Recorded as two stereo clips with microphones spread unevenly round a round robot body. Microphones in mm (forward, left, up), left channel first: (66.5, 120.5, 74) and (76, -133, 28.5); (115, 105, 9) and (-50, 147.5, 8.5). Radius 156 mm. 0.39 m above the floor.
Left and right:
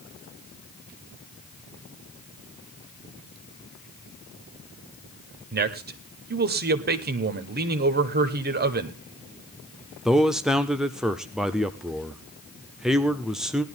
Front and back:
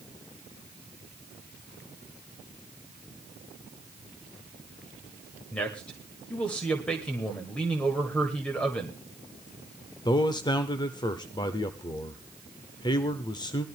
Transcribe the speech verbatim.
Next, you will see a baking woman leaning over her heated oven. Though astounded at first by the uproar, Hayward was soon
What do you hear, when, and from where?
5.5 s a man speaking: 100° right, 1.5 m
10.1 s a man speaking: 25° right, 0.8 m